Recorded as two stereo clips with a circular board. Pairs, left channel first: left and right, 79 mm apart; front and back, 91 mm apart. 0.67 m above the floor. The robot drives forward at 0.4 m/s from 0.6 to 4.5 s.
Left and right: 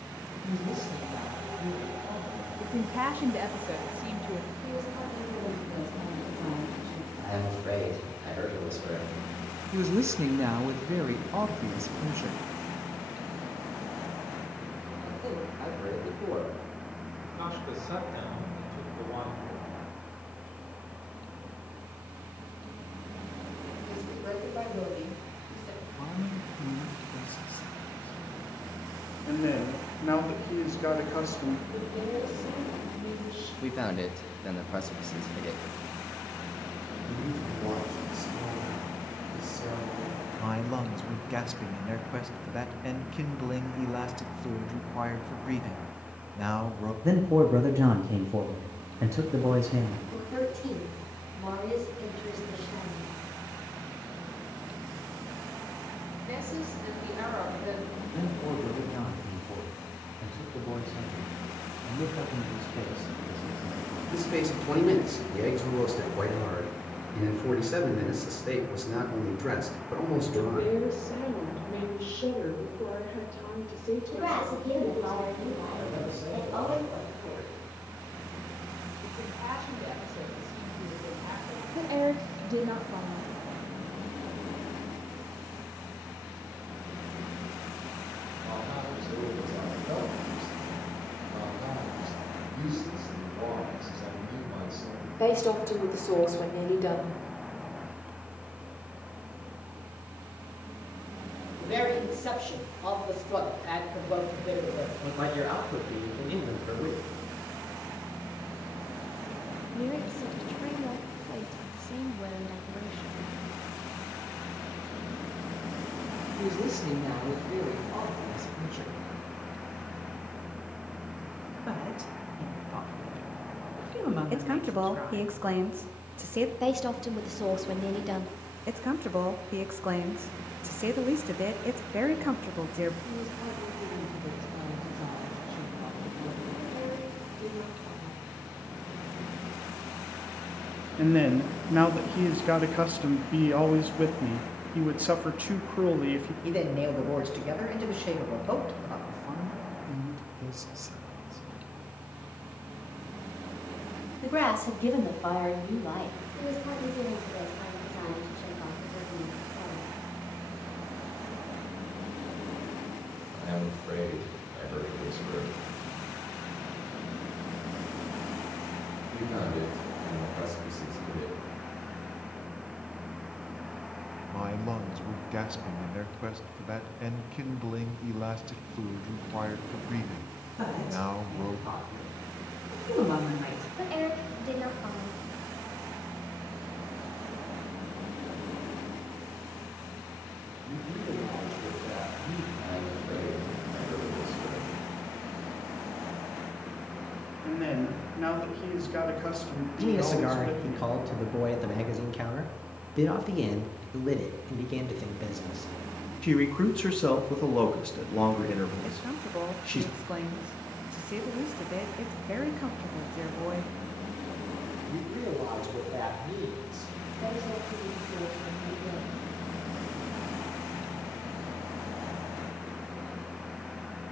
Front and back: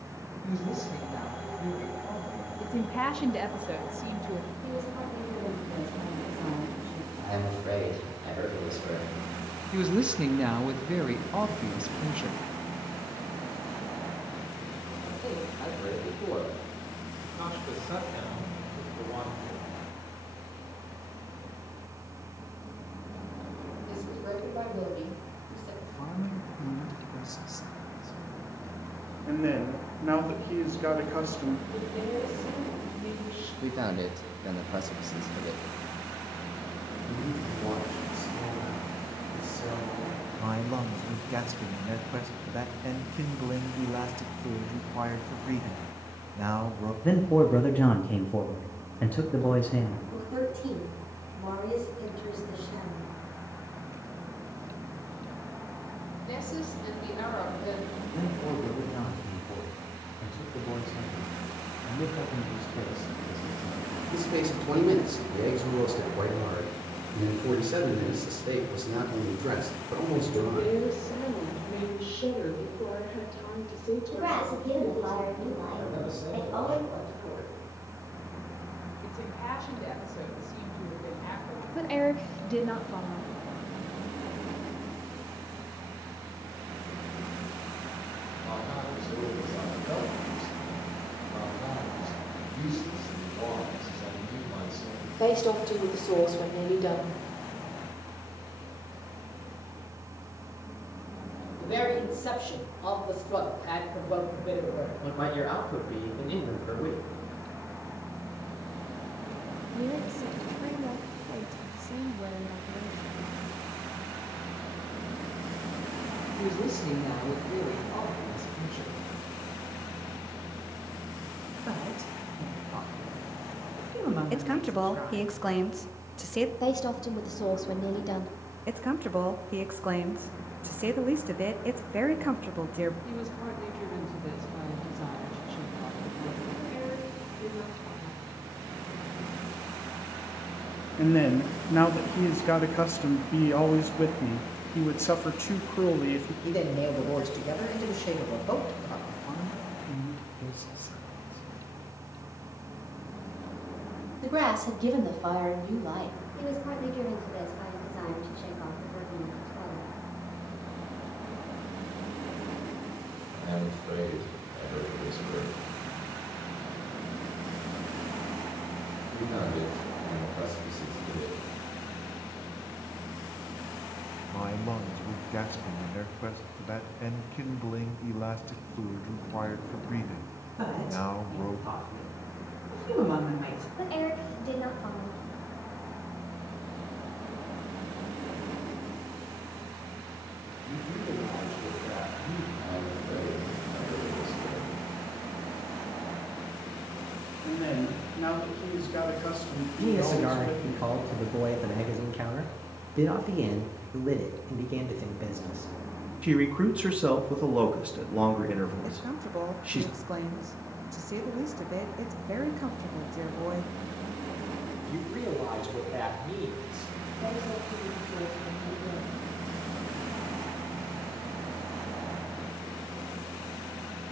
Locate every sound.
0.4 s a woman speaking: 55° right, 3 m; by 2.5 s 65° right, 3 m
2.6 s a woman speaking: 30° right, 0.5 m; by 4.5 s 160° right, 0.7 m
4.6 s a woman speaking: 115° right, 3 m
7.2 s a man speaking: 145° right, 5 m
9.7 s a woman speaking: 110° right, 0.6 m
15.0 s a man speaking: 50° right, 2 m
17.2 s a man speaking: 125° right, 2.5 m
23.9 s a woman speaking: 165° right, 4.5 m
25.8 s a woman speaking: 30° left, 0.9 m
29.3 s a man speaking: 130° left, 1.0 m
31.7 s a woman speaking: 110° right, 3.5 m
33.6 s a man speaking: 165° left, 0.7 m
37.1 s a man speaking: 115° right, 4 m
40.4 s a man speaking: 170° right, 0.6 m
47.0 s a man speaking: 60° right, 0.7 m
50.1 s a woman speaking: 170° right, 4.5 m
56.2 s a woman speaking: 25° right, 2.0 m
58.1 s a man speaking: 25° left, 1.7 m
64.1 s a man speaking: 175° right, 2 m
70.3 s a woman speaking: 30° left, 2 m
74.1 s a woman speaking: 135° right, 4 m
75.8 s a man speaking: 145° right, 5 m
79.0 s a woman speaking: 45° right, 2.0 m
81.8 s a woman speaking: 80° right, 0.9 m
88.4 s a man speaking: 80° right, 3 m
95.2 s a woman speaking: 35° left, 1.6 m
101.6 s a man speaking: 15° left, 2 m
105.0 s a man speaking: 40° right, 3.5 m
109.7 s a woman speaking: 165° left, 0.7 m
116.4 s a woman speaking: 20° right, 1.7 m
121.7 s a woman speaking: 150° right, 1.0 m
124.3 s a woman speaking: 85° right, 0.6 m
126.6 s a woman speaking: straight ahead, 0.7 m
128.7 s a woman speaking: 125° right, 0.5 m
133.1 s a woman speaking: 95° right, 1.6 m
136.6 s a woman speaking: 75° right, 2.5 m
141.0 s a man speaking: 35° right, 0.6 m
146.4 s a man speaking: 25° right, 1.5 m
149.1 s a woman speaking: 65° right, 0.8 m
154.2 s a woman speaking: 150° left, 1.3 m
156.4 s a woman speaking: 65° left, 1.5 m
163.3 s a man speaking: 165° right, 3.5 m
169.1 s a man speaking: 140° right, 5 m
174.3 s a man speaking: 25° right, 0.6 m
180.6 s a woman speaking: 130° right, 5 m
183.8 s a woman speaking: 10° right, 3 m
190.6 s a man speaking: 165° right, 1.2 m
192.5 s a man speaking: 145° right, 4 m
197.4 s a man speaking: 10° left, 2.0 m
199.8 s a man speaking: 175° left, 0.7 m
206.2 s a man speaking: 140° left, 0.8 m
208.8 s a woman speaking: 155° right, 0.6 m
214.9 s a man speaking: 100° right, 1.5 m
217.2 s a woman speaking: 175° right, 5 m